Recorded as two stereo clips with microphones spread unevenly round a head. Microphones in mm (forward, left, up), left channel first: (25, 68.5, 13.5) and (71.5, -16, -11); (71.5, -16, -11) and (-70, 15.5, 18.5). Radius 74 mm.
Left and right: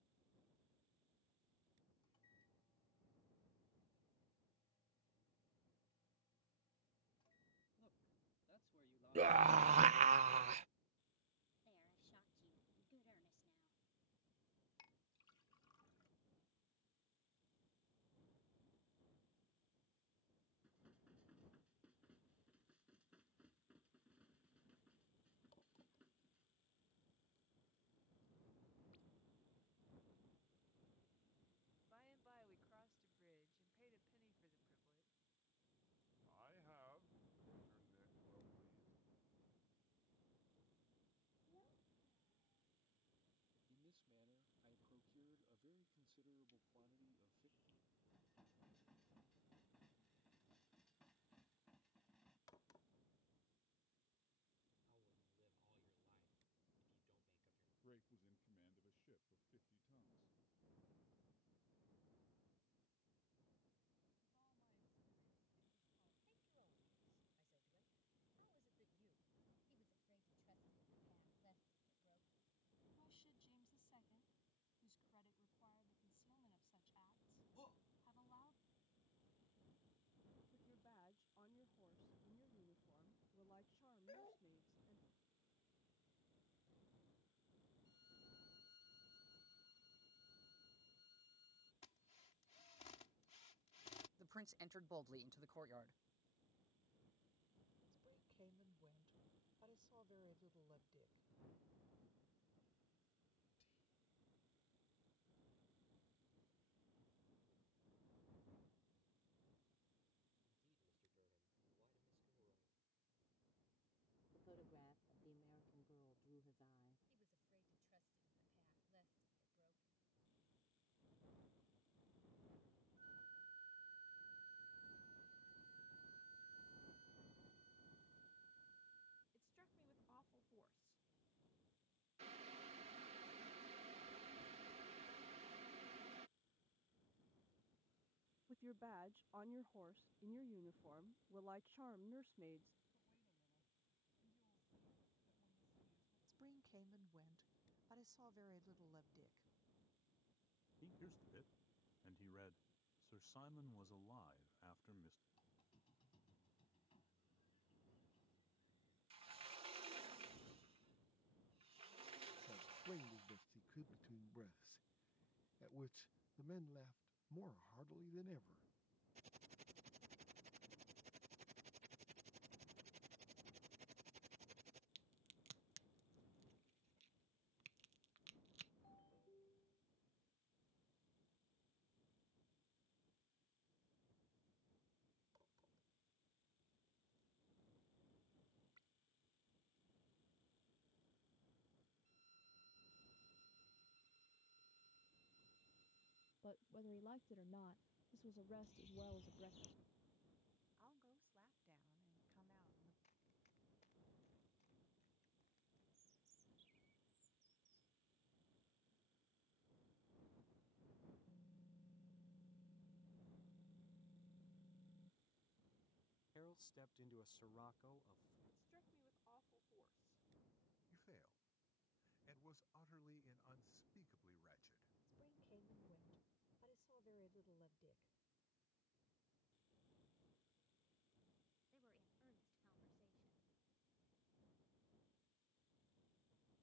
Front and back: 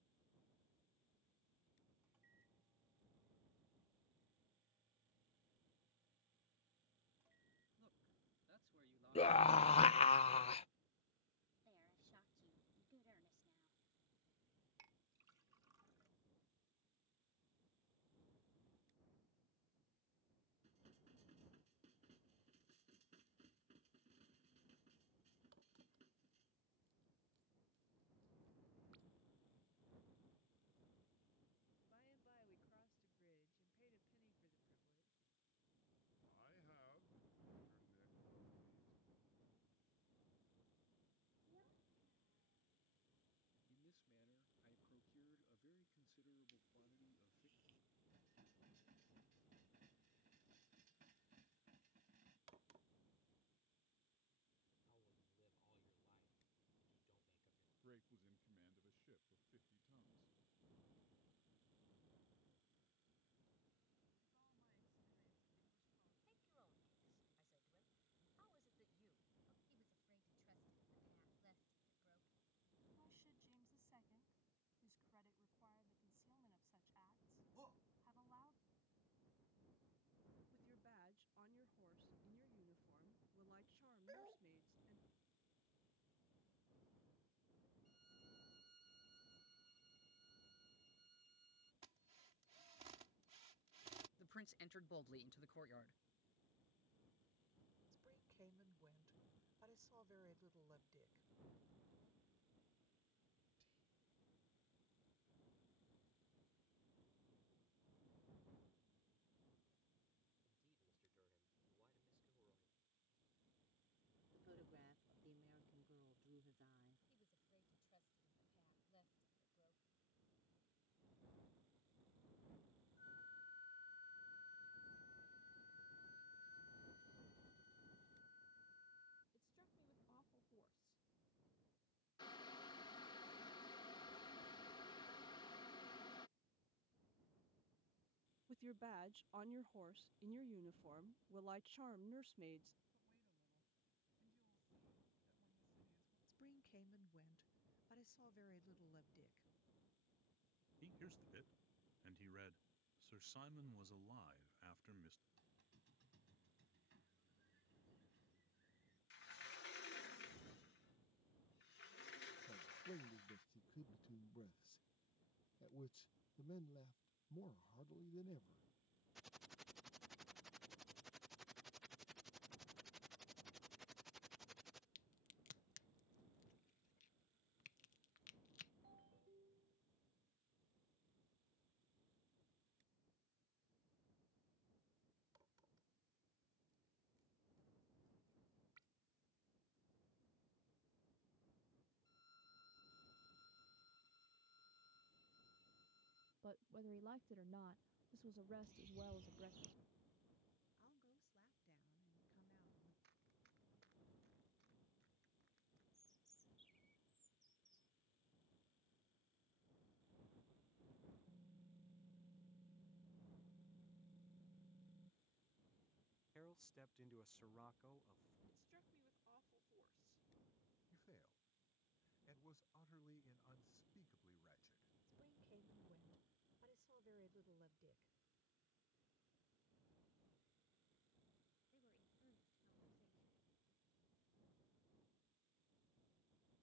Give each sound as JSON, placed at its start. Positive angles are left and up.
{"t": 2.0, "sound": "a microwave", "azimuth_deg": 95}
{"t": 7.8, "sound": "a man speaking", "azimuth_deg": 155}
{"t": 9.2, "sound": "a scream", "azimuth_deg": -70}
{"t": 11.7, "sound": "a woman speaking", "azimuth_deg": 105}
{"t": 14.8, "sound": "a clink", "azimuth_deg": 115}
{"t": 20.6, "sound": "dishes clattering", "azimuth_deg": -145}
{"t": 25.5, "sound": "a crack", "azimuth_deg": 160}
{"t": 31.9, "sound": "a woman speaking", "azimuth_deg": 25}
{"t": 36.3, "sound": "a man speaking", "azimuth_deg": 10}
{"t": 41.5, "sound": "a child speaking", "azimuth_deg": 170}
{"t": 43.7, "sound": "a man speaking", "azimuth_deg": -25}
{"t": 46.5, "sound": "crushing", "azimuth_deg": -175}
{"t": 48.1, "sound": "dishes clattering", "azimuth_deg": -155}
{"t": 52.5, "sound": "a crack", "azimuth_deg": 145}
{"t": 54.9, "sound": "a man speaking", "azimuth_deg": -65}
{"t": 57.8, "sound": "a man speaking", "azimuth_deg": 145}
{"t": 64.2, "sound": "a woman speaking", "azimuth_deg": 165}
{"t": 66.3, "sound": "a woman speaking", "azimuth_deg": -105}
{"t": 69.7, "sound": "a woman speaking", "azimuth_deg": 160}
{"t": 73.0, "sound": "a woman speaking", "azimuth_deg": 95}
{"t": 77.5, "sound": "a shout", "azimuth_deg": 95}
{"t": 80.5, "sound": "a woman speaking", "azimuth_deg": 180}
{"t": 84.1, "sound": "a dog barking", "azimuth_deg": 100}
{"t": 87.8, "sound": "a violin", "azimuth_deg": 80}
{"t": 91.8, "sound": "a drill", "azimuth_deg": 115}
{"t": 94.2, "sound": "a man speaking", "azimuth_deg": -5}
{"t": 97.9, "sound": "a woman speaking", "azimuth_deg": -125}
{"t": 103.6, "sound": "whispering", "azimuth_deg": 115}
{"t": 110.4, "sound": "a man speaking", "azimuth_deg": -115}
{"t": 114.3, "sound": "a woman speaking", "azimuth_deg": 175}
{"t": 117.1, "sound": "a woman speaking", "azimuth_deg": -70}
{"t": 123.0, "sound": "a flute", "azimuth_deg": -50}
{"t": 129.3, "sound": "a woman speaking", "azimuth_deg": 50}
{"t": 132.2, "sound": "boiling", "azimuth_deg": -75}
{"t": 138.5, "sound": "a woman speaking", "azimuth_deg": -140}
{"t": 142.9, "sound": "a woman speaking", "azimuth_deg": 145}
{"t": 146.3, "sound": "a woman speaking", "azimuth_deg": -10}
{"t": 150.8, "sound": "a man speaking", "azimuth_deg": -175}
{"t": 155.3, "sound": "a squeak", "azimuth_deg": 170}
{"t": 159.1, "sound": "a sliding door", "azimuth_deg": -35}
{"t": 162.5, "sound": "a man speaking", "azimuth_deg": 45}
{"t": 169.2, "sound": "typing on a keyboard", "azimuth_deg": -105}
{"t": 174.9, "sound": "a crack", "azimuth_deg": -55}
{"t": 178.8, "sound": "a ringtone", "azimuth_deg": 155}
{"t": 185.3, "sound": "a crack", "azimuth_deg": -130}
{"t": 192.1, "sound": "a violin", "azimuth_deg": -80}
{"t": 196.4, "sound": "a woman speaking", "azimuth_deg": 135}
{"t": 198.6, "sound": "a bird", "azimuth_deg": 140}
{"t": 200.8, "sound": "a woman speaking", "azimuth_deg": 10}
{"t": 203.0, "sound": "running footsteps", "azimuth_deg": 150}
{"t": 205.9, "sound": "a bird", "azimuth_deg": -105}
{"t": 211.3, "sound": "typing on a keyboard", "azimuth_deg": 110}
{"t": 216.3, "sound": "a man speaking", "azimuth_deg": 70}
{"t": 218.5, "sound": "a woman speaking", "azimuth_deg": -170}
{"t": 220.9, "sound": "a man speaking", "azimuth_deg": 60}
{"t": 225.1, "sound": "a woman speaking", "azimuth_deg": 145}
{"t": 231.7, "sound": "a woman speaking", "azimuth_deg": 30}